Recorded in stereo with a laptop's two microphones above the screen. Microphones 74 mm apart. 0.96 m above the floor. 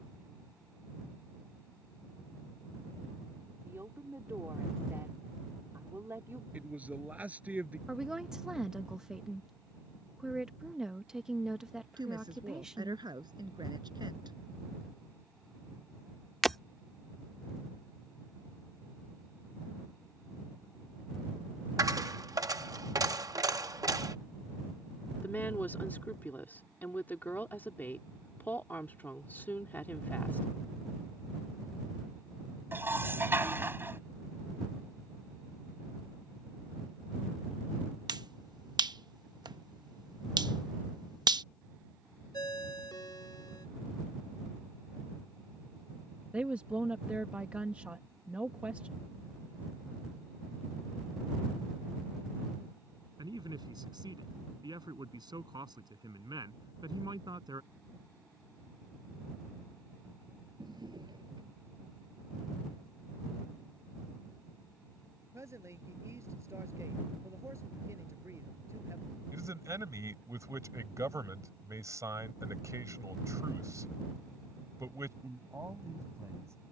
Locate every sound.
3.7 s a woman speaking: 40° right (ahead or behind)
6.5 s a man speaking: 20° right (ahead or behind)
7.9 s a woman speaking: 10° right (ahead or behind)
12.0 s a woman speaking: 80° right
16.4 s breaking glass: 5° left (ahead or behind)
21.8 s a dropped coin: 55° right (ahead or behind)
25.2 s a woman speaking: 25° left (ahead or behind)
32.7 s dishes clattering: 30° right (ahead or behind)
38.1 s a finger snap: 75° right (ahead or behind)
42.3 s a ringtone: 70° left (ahead or behind)
46.3 s a woman speaking: 20° right (ahead or behind)
53.2 s a man speaking: 80° right
60.6 s a drawer: 85° right
65.3 s a man speaking: 40° right (ahead or behind)
69.3 s a man speaking: 45° right (ahead or behind)
75.2 s a man speaking: 40° right (ahead or behind)